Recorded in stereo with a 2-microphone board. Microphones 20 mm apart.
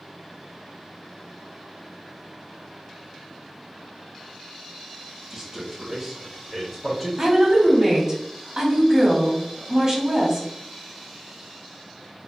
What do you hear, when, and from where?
5.3 s a man speaking: 25° right (ahead or behind), 1.0 m; by 7.1 s centre (ahead or behind), 1.0 m
7.2 s a woman speaking: 30° right (ahead or behind), 1.4 m